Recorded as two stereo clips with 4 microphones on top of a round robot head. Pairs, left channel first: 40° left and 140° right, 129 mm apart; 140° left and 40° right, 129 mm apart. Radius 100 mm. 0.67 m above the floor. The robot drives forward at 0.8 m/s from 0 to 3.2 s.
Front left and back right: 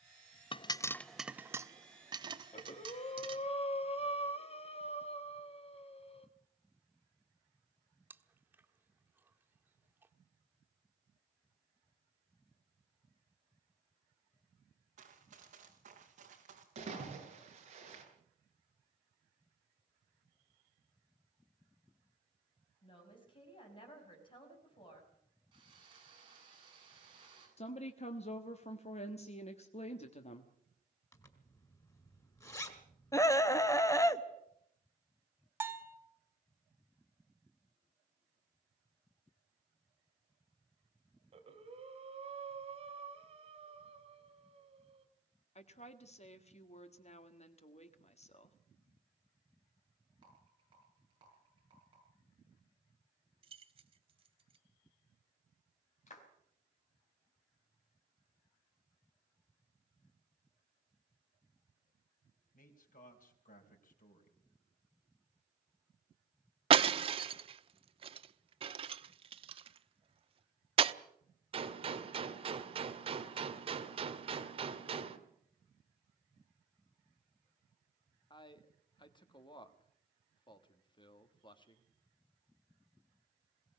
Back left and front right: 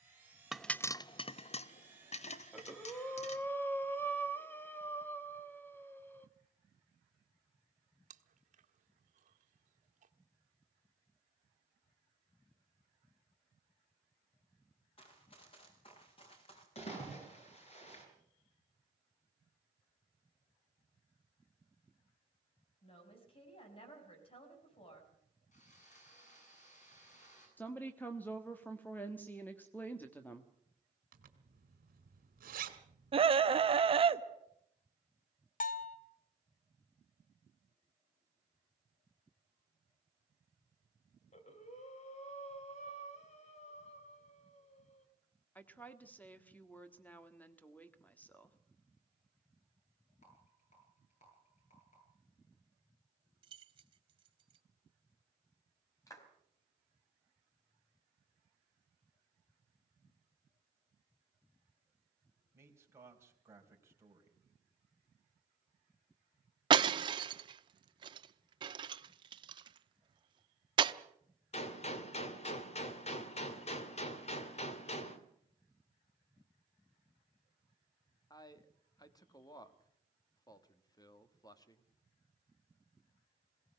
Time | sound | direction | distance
0.5 | a pop | 45° left | 0.6 m
2.5 | breathing | 50° left | 2 m
8.1 | chewing | 65° right | 1.4 m
15.0 | running footsteps | 170° right | 5 m
16.8 | a splash | straight behind | 6.5 m
22.8 | a woman speaking | 90° left | 6 m
25.5 | sawing | 170° left | 8.5 m
27.6 | a woman speaking | 65° left | 1.3 m
31.1 | a zipper | 25° right | 1.9 m
33.1 | a scream | 20° right | 0.9 m
35.6 | a bell | 145° left | 1.4 m
41.3 | breathing | 175° left | 3 m
45.5 | a woman speaking | 60° left | 1.9 m
50.2 | a rattle | 165° left | 10 m
53.4 | keys jangling | 95° right | 1.7 m
56.1 | a clap | 75° left | 4.5 m
62.5 | a man speaking | 30° left | 4 m
66.7 | breaking glass | 95° right | 0.9 m
71.5 | a gunshot | 175° left | 2.0 m
78.3 | a man speaking | 85° left | 1.8 m